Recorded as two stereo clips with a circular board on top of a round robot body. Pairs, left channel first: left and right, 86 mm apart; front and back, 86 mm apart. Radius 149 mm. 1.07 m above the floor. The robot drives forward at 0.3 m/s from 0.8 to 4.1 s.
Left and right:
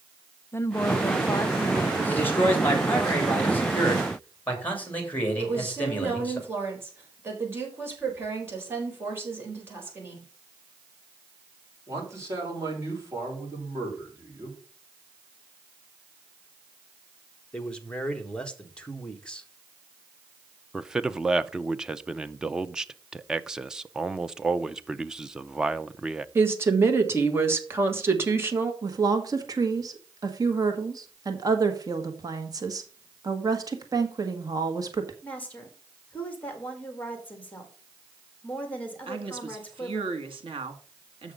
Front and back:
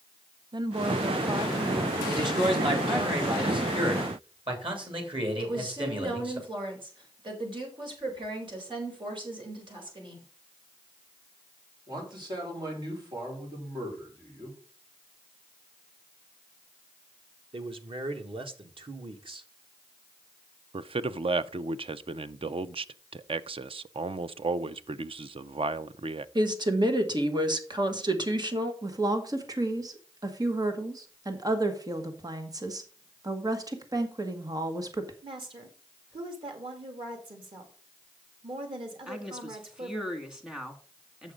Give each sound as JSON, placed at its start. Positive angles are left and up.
{"t": 0.5, "sound": "a woman speaking", "azimuth_deg": 150, "distance_m": 0.9}
{"t": 2.1, "sound": "a man speaking", "azimuth_deg": 155, "distance_m": 2.5}
{"t": 5.4, "sound": "a woman speaking", "azimuth_deg": -155, "distance_m": 4.5}
{"t": 11.9, "sound": "a man speaking", "azimuth_deg": -145, "distance_m": 5.0}
{"t": 17.5, "sound": "a man speaking", "azimuth_deg": 170, "distance_m": 1.5}
{"t": 20.7, "sound": "a man speaking", "azimuth_deg": -170, "distance_m": 0.6}
{"t": 26.4, "sound": "a woman speaking", "azimuth_deg": -150, "distance_m": 1.8}
{"t": 28.8, "sound": "a woman speaking", "azimuth_deg": -135, "distance_m": 1.4}
{"t": 35.2, "sound": "a woman speaking", "azimuth_deg": 165, "distance_m": 1.9}
{"t": 39.1, "sound": "a woman speaking", "azimuth_deg": -100, "distance_m": 1.9}